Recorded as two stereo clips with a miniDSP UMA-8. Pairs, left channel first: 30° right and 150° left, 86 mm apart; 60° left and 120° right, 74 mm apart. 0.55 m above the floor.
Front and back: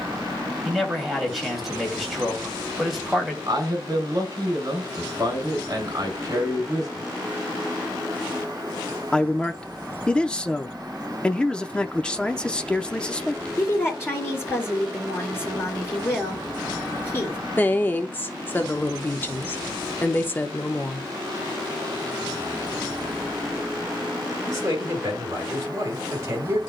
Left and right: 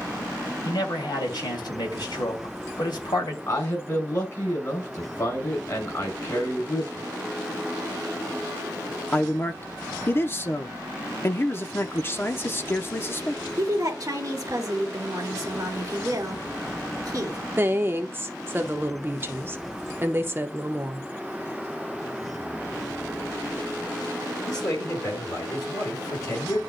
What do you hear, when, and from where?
0.7 s a man speaking: 60° left, 2.5 m
3.5 s a man speaking: 105° left, 5 m
9.1 s a man speaking: 40° left, 0.7 m
13.6 s a woman speaking: 85° right, 1.7 m
17.6 s a woman speaking: 85° right, 0.9 m
24.5 s a man speaking: 95° left, 5.5 m